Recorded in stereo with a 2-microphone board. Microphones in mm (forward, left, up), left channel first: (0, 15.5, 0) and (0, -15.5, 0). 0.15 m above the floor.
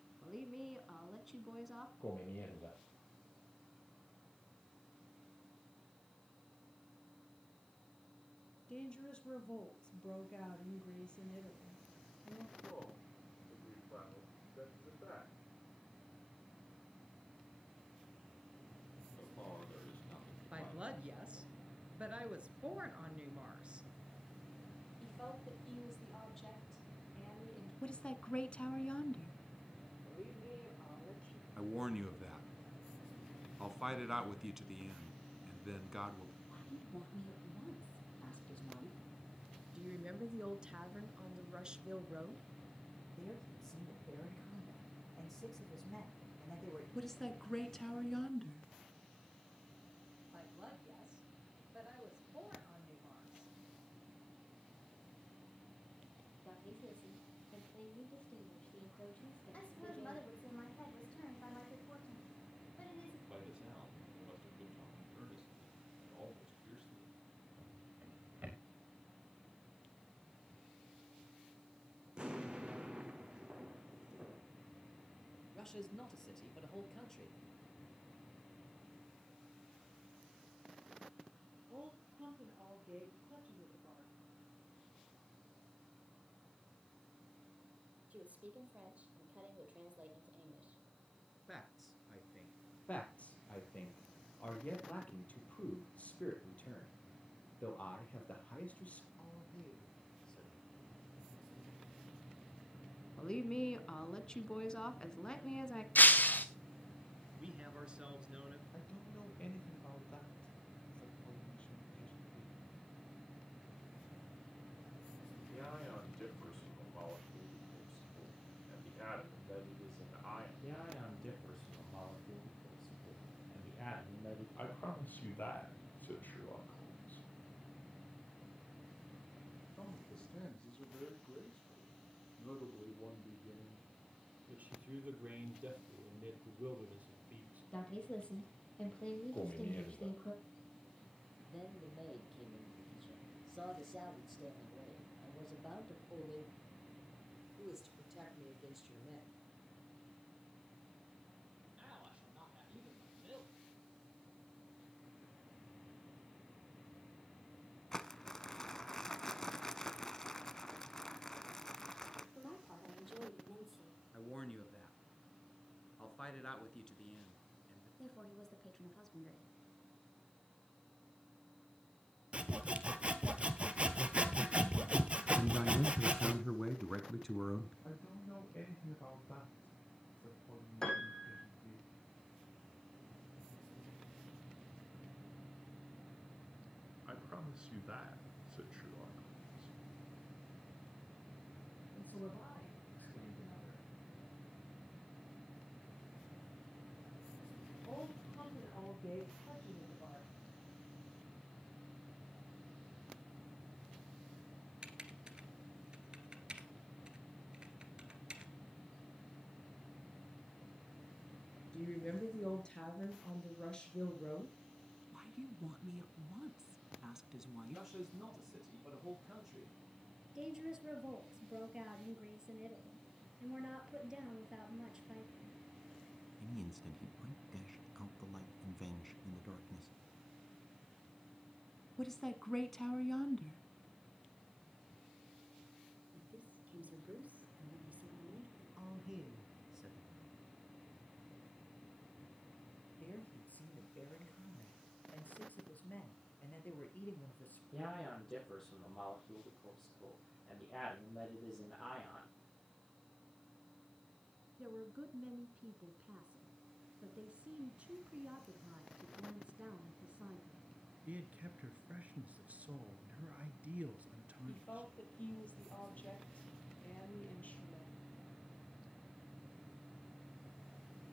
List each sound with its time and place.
0.2 s a woman speaking: 5° right (ahead or behind), 1.2 m
2.0 s a man speaking: 65° left (ahead or behind), 2.5 m
8.7 s a woman speaking: 30° left (ahead or behind), 3 m
12.5 s a man speaking: 50° left (ahead or behind), 10 m
19.2 s a man speaking: 65° left (ahead or behind), 5 m
20.5 s a woman speaking: 40° right (ahead or behind), 1.9 m
25.0 s a woman speaking: 15° left (ahead or behind), 6 m
27.8 s a woman speaking: 35° left (ahead or behind), 1.2 m
30.1 s a woman speaking: 40° left (ahead or behind), 9 m
31.6 s a man speaking: 10° right (ahead or behind), 1.3 m
36.5 s a woman speaking: 40° left (ahead or behind), 6 m
39.8 s a woman speaking: 30° right (ahead or behind), 1.5 m
43.2 s a man speaking: centre (ahead or behind), 8.5 m
47.0 s a woman speaking: 10° left (ahead or behind), 2 m
50.3 s a woman speaking: 25° right (ahead or behind), 8 m
56.5 s a woman speaking: 35° left (ahead or behind), 5 m
59.5 s a woman speaking: 45° left (ahead or behind), 6 m
63.3 s a man speaking: 25° right (ahead or behind), 5 m
67.6 s a drawer: 60° right (ahead or behind), 4 m
72.2 s an explosion: 25° right (ahead or behind), 2 m
75.5 s a man speaking: 15° left (ahead or behind), 3 m
81.7 s a woman speaking: 50° right (ahead or behind), 4 m
88.1 s a woman speaking: 50° right (ahead or behind), 4.5 m
91.5 s a man speaking: 5° right (ahead or behind), 2.5 m
92.9 s a man speaking: 45° left (ahead or behind), 4 m
99.2 s a man speaking: 25° left (ahead or behind), 7.5 m
103.2 s a woman speaking: 25° left (ahead or behind), 1.4 m
106.0 s breaking glass: 75° left (ahead or behind), 1.2 m
107.4 s a man speaking: 35° right (ahead or behind), 2.5 m
108.7 s a man speaking: 35° left (ahead or behind), 3 m
115.5 s a man speaking: 10° left (ahead or behind), 9.5 m
120.6 s a man speaking: 15° left (ahead or behind), 4 m
124.6 s a man speaking: 70° left (ahead or behind), 4 m
129.8 s a man speaking: 30° left (ahead or behind), 4 m
134.5 s a man speaking: 55° right (ahead or behind), 4 m
137.7 s a woman speaking: 35° left (ahead or behind), 6 m
139.3 s a man speaking: 50° left (ahead or behind), 3 m
141.5 s a man speaking: centre (ahead or behind), 6 m
146.1 s a woman speaking: 10° right (ahead or behind), 5 m
151.8 s a man speaking: 35° right (ahead or behind), 6 m
157.9 s crumpling: 15° left (ahead or behind), 0.7 m
162.3 s a woman speaking: 5° right (ahead or behind), 5.5 m
164.1 s a man speaking: 20° left (ahead or behind), 1.8 m
168.0 s a woman speaking: 15° left (ahead or behind), 2 m
172.3 s sawing: 45° right (ahead or behind), 1.1 m
175.4 s a man speaking: 10° left (ahead or behind), 1.1 m
177.8 s a man speaking: 50° left (ahead or behind), 5 m
180.8 s a piano: 25° left (ahead or behind), 5.5 m
187.1 s a man speaking: 25° right (ahead or behind), 1.4 m
191.9 s a man speaking: 70° left (ahead or behind), 6 m
197.8 s a woman speaking: 40° left (ahead or behind), 6.5 m
204.8 s typing on a keyboard: 35° right (ahead or behind), 1.6 m
211.7 s a woman speaking: 25° left (ahead or behind), 2.5 m
215.1 s a woman speaking: 20° right (ahead or behind), 1.4 m
217.7 s a man speaking: 10° right (ahead or behind), 8.5 m
220.3 s a woman speaking: 25° right (ahead or behind), 4 m
226.4 s a man speaking: centre (ahead or behind), 1.2 m
232.0 s a woman speaking: 10° left (ahead or behind), 1.1 m
236.1 s a woman speaking: 55° right (ahead or behind), 4 m
238.8 s a man speaking: 15° right (ahead or behind), 1.9 m
243.0 s a man speaking: 65° left (ahead or behind), 3.5 m
247.7 s a man speaking: 10° left (ahead or behind), 6.5 m
254.6 s a woman speaking: 40° right (ahead or behind), 1.4 m
261.1 s a man speaking: 55° right (ahead or behind), 2 m
264.5 s a woman speaking: 50° left (ahead or behind), 3.5 m